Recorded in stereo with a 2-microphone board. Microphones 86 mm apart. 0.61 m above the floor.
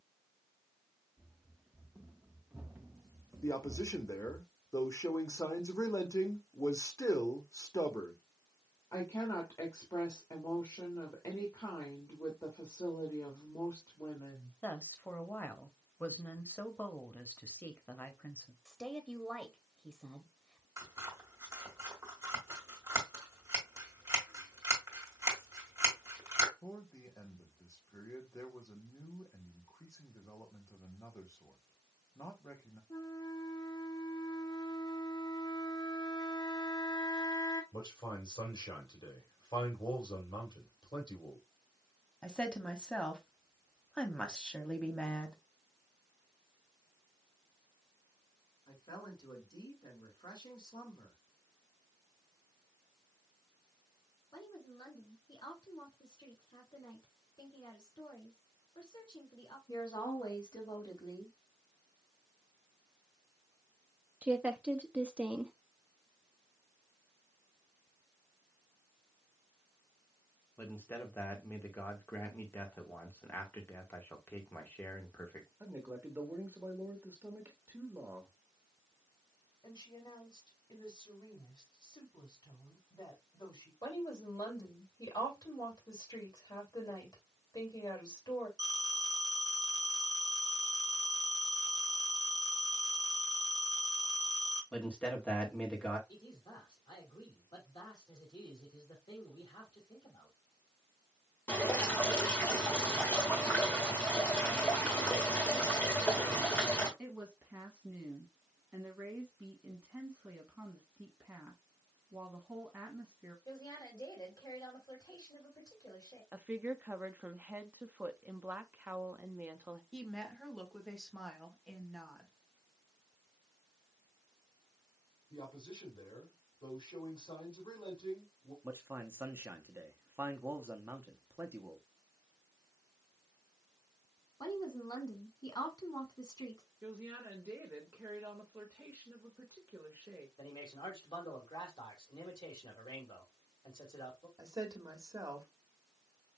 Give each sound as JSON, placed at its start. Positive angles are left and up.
{"t": 1.2, "sound": "running footsteps", "side_deg": -5, "distance_m": 1.6}
{"t": 3.4, "sound": "a man speaking", "side_deg": 40, "distance_m": 0.9}
{"t": 8.9, "sound": "a woman speaking", "side_deg": 45, "distance_m": 1.3}
{"t": 14.6, "sound": "a woman speaking", "side_deg": 20, "distance_m": 0.9}
{"t": 18.6, "sound": "a woman speaking", "side_deg": 10, "distance_m": 0.9}
{"t": 20.8, "sound": "scissors", "side_deg": -30, "distance_m": 1.8}
{"t": 26.6, "sound": "a man speaking", "side_deg": 40, "distance_m": 1.4}
{"t": 32.9, "sound": "a flute", "side_deg": 50, "distance_m": 0.7}
{"t": 37.7, "sound": "a man speaking", "side_deg": 65, "distance_m": 2.5}
{"t": 42.2, "sound": "a woman speaking", "side_deg": 10, "distance_m": 1.0}
{"t": 48.7, "sound": "a man speaking", "side_deg": 60, "distance_m": 4.0}
{"t": 54.3, "sound": "a woman speaking", "side_deg": 65, "distance_m": 2.5}
{"t": 59.7, "sound": "a woman speaking", "side_deg": 60, "distance_m": 2.5}
{"t": 64.2, "sound": "a woman speaking", "side_deg": -15, "distance_m": 0.6}
{"t": 70.6, "sound": "a man speaking", "side_deg": 25, "distance_m": 1.3}
{"t": 75.6, "sound": "a man speaking", "side_deg": -25, "distance_m": 1.3}
{"t": 79.6, "sound": "a woman speaking", "side_deg": 60, "distance_m": 3.0}
{"t": 83.8, "sound": "a woman speaking", "side_deg": 55, "distance_m": 2.5}
{"t": 88.6, "sound": "a phone ringing", "side_deg": 55, "distance_m": 2.5}
{"t": 94.7, "sound": "a man speaking", "side_deg": 15, "distance_m": 1.6}
{"t": 96.1, "sound": "a man speaking", "side_deg": 65, "distance_m": 3.0}
{"t": 101.5, "sound": "dripping", "side_deg": 25, "distance_m": 1.6}
{"t": 107.0, "sound": "a woman speaking", "side_deg": -20, "distance_m": 1.2}
{"t": 113.5, "sound": "a woman speaking", "side_deg": 50, "distance_m": 3.0}
{"t": 116.3, "sound": "a woman speaking", "side_deg": -20, "distance_m": 0.5}
{"t": 119.9, "sound": "a woman speaking", "side_deg": 5, "distance_m": 1.4}
{"t": 125.3, "sound": "a man speaking", "side_deg": 80, "distance_m": 3.5}
{"t": 128.6, "sound": "a man speaking", "side_deg": -25, "distance_m": 0.8}
{"t": 134.4, "sound": "a woman speaking", "side_deg": 50, "distance_m": 1.6}
{"t": 136.8, "sound": "a woman speaking", "side_deg": -25, "distance_m": 1.2}
{"t": 140.4, "sound": "a man speaking", "side_deg": 70, "distance_m": 2.5}
{"t": 144.4, "sound": "a woman speaking", "side_deg": -45, "distance_m": 1.3}